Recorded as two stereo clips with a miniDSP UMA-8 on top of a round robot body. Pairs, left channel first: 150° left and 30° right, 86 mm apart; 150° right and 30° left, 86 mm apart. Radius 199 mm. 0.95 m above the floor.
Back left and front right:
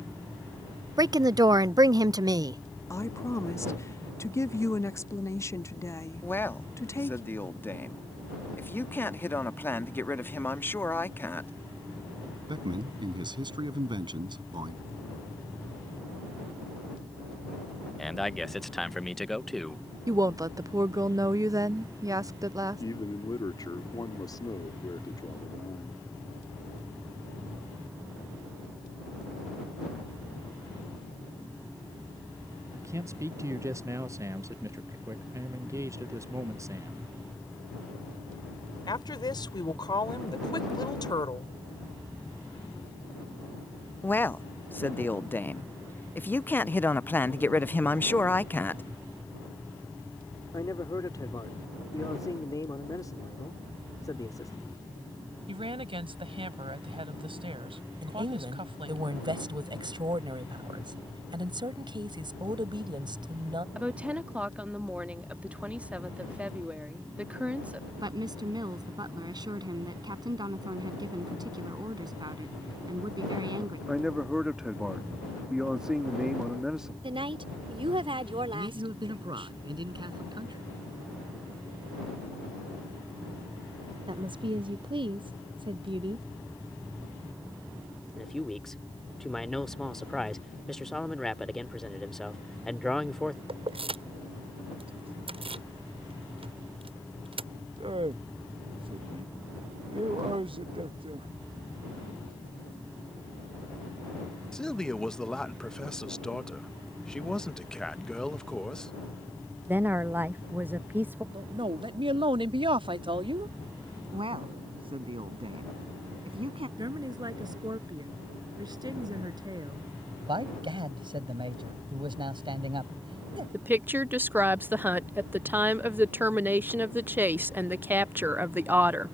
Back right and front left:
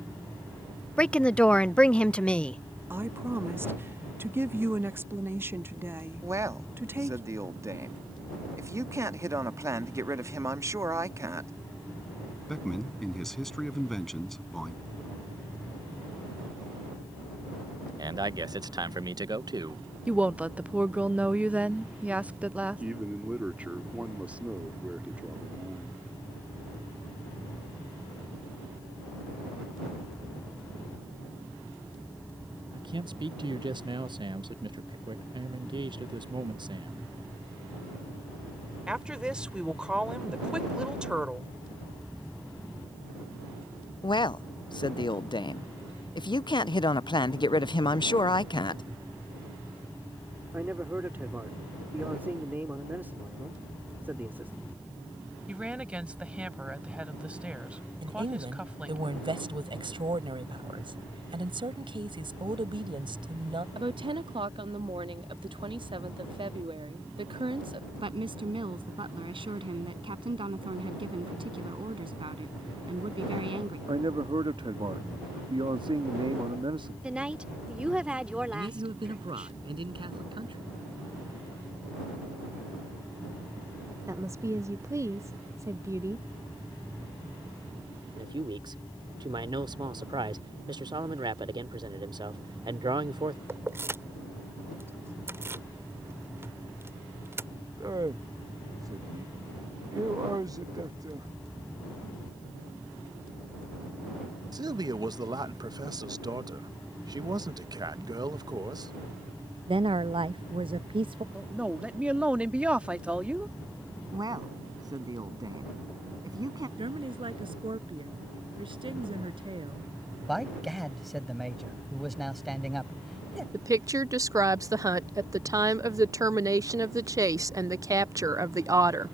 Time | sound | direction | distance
1.0 | a woman speaking | 75° right | ?
2.9 | a woman speaking | 95° left | ?
6.2 | a man speaking | 85° left | ?
12.5 | a man speaking | 65° right | ?
18.0 | a man speaking | 65° left | ?
20.1 | a woman speaking | 35° right | ?
22.8 | a man speaking | 105° left | ?
32.7 | a man speaking | 20° left | ?
38.9 | a woman speaking | 110° left | ?
44.0 | a man speaking | 145° right | ?
50.5 | a man speaking | 100° left | ?
55.5 | a woman speaking | 45° right | ?
58.0 | a woman speaking | 5° left | ?
63.8 | a woman speaking | 45° left | ?
68.0 | a woman speaking | 10° left | ?
73.9 | a man speaking | 55° left | ?
77.0 | a woman speaking | 50° right | ?
78.5 | a man speaking | 5° left | ?
84.1 | a woman speaking | 20° right | ?
88.2 | a man speaking | 65° left | ?
93.5 | keys jangling | 35° right | ?
97.8 | a man speaking | 15° right | ?
104.5 | a man speaking | 70° left | ?
109.7 | a woman speaking | 40° left | ?
111.3 | a woman speaking | 45° right | ?
114.1 | a man speaking | 10° right | ?
116.8 | a woman speaking | 10° left | ?
120.3 | a man speaking | 60° right | ?
123.5 | a woman speaking | 25° left | ?